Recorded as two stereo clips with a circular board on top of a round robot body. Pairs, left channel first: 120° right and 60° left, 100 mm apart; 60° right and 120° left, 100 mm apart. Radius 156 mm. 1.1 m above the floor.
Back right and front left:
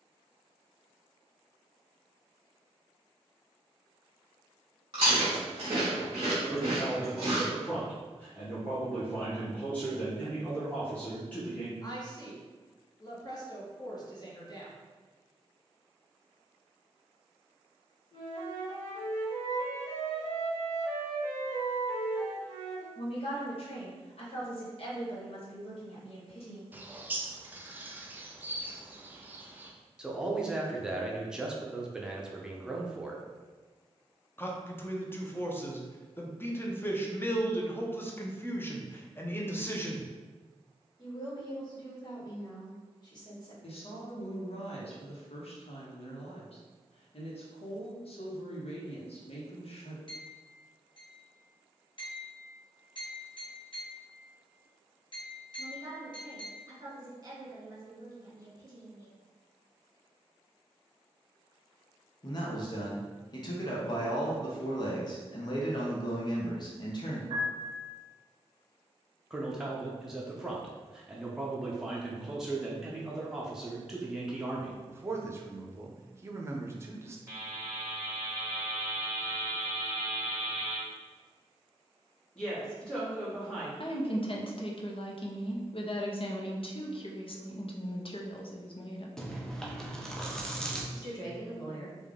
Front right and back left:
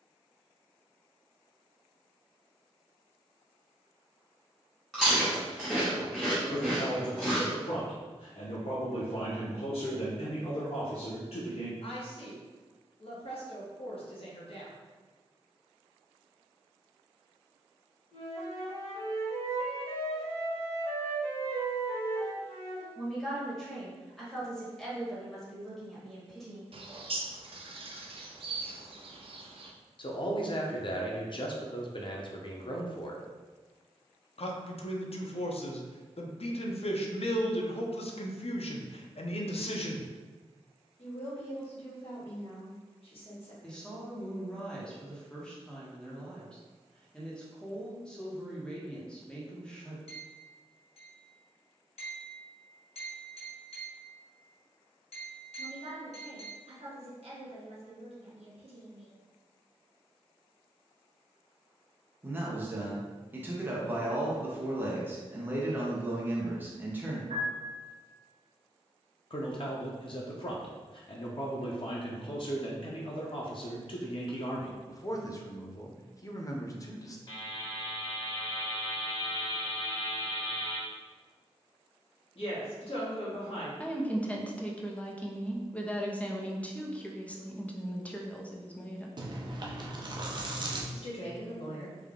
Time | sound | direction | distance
4.9 | chewing | 20° left | 0.5 m
6.5 | a man speaking | 45° right | 1.0 m
11.8 | a woman speaking | 75° right | 1.2 m
18.1 | a flute | 90° right | 1.9 m
22.9 | a woman speaking | 145° right | 1.2 m
26.7 | a bird | 130° left | 0.6 m
30.0 | a man speaking | 25° right | 0.6 m
34.4 | a man speaking | 55° right | 0.6 m
41.0 | a woman speaking | 75° right | 1.8 m
43.6 | a woman speaking | 140° right | 0.9 m
50.1 | a clink | 80° right | 1.9 m
55.6 | a woman speaking | 110° left | 1.5 m
62.2 | a man speaking | 170° right | 0.6 m
67.3 | a piano | 110° left | 1.2 m
69.3 | a man speaking | 25° right | 0.6 m
74.9 | a man speaking | 5° right | 0.6 m
77.3 | a buzzer | 10° right | 0.7 m
82.3 | a woman speaking | 40° right | 1.6 m
83.8 | a woman speaking | 135° right | 0.7 m
89.2 | chewing | 155° left | 0.7 m
90.9 | a woman speaking | 70° right | 1.1 m